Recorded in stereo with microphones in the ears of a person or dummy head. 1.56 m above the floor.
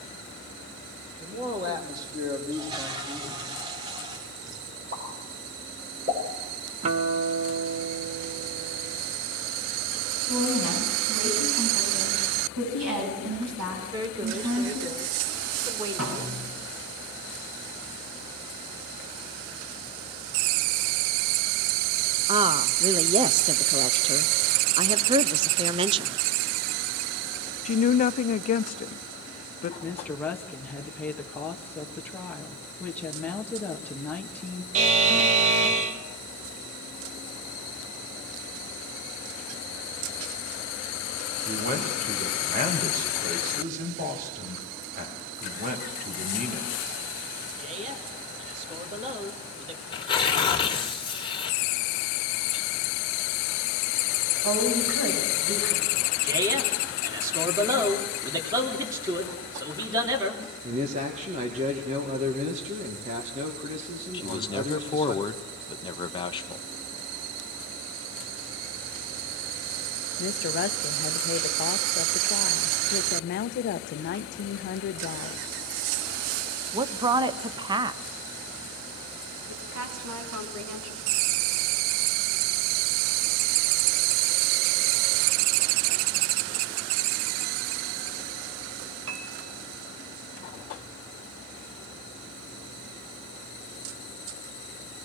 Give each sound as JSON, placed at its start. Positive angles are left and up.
{"t": 1.2, "sound": "a man speaking", "side_deg": -25, "distance_m": 3.5}
{"t": 2.5, "sound": "a toilet flushing", "side_deg": -20, "distance_m": 2.5}
{"t": 4.9, "sound": "a pop", "side_deg": -45, "distance_m": 7.0}
{"t": 6.8, "sound": "a guitar", "side_deg": -45, "distance_m": 0.9}
{"t": 10.3, "sound": "a woman speaking", "side_deg": -85, "distance_m": 9.0}
{"t": 13.9, "sound": "a woman speaking", "side_deg": -25, "distance_m": 1.6}
{"t": 16.0, "sound": "a snare drum", "side_deg": -80, "distance_m": 6.0}
{"t": 22.3, "sound": "a woman speaking", "side_deg": -25, "distance_m": 0.6}
{"t": 27.6, "sound": "a woman speaking", "side_deg": 40, "distance_m": 0.6}
{"t": 29.8, "sound": "a woman speaking", "side_deg": 10, "distance_m": 1.7}
{"t": 34.7, "sound": "a buzzer", "side_deg": -35, "distance_m": 1.8}
{"t": 41.5, "sound": "a man speaking", "side_deg": -40, "distance_m": 4.5}
{"t": 47.6, "sound": "a man speaking", "side_deg": -30, "distance_m": 3.0}
{"t": 49.9, "sound": "tearing paper", "side_deg": 25, "distance_m": 2.5}
{"t": 54.4, "sound": "a woman speaking", "side_deg": -80, "distance_m": 7.0}
{"t": 56.2, "sound": "a man speaking", "side_deg": -15, "distance_m": 3.0}
{"t": 60.6, "sound": "a man speaking", "side_deg": -35, "distance_m": 1.5}
{"t": 64.1, "sound": "a man speaking", "side_deg": 25, "distance_m": 1.2}
{"t": 70.2, "sound": "a woman speaking", "side_deg": 45, "distance_m": 0.6}
{"t": 76.7, "sound": "a woman speaking", "side_deg": -30, "distance_m": 0.7}
{"t": 79.5, "sound": "a woman speaking", "side_deg": -85, "distance_m": 3.5}
{"t": 89.1, "sound": "a piano", "side_deg": -80, "distance_m": 0.9}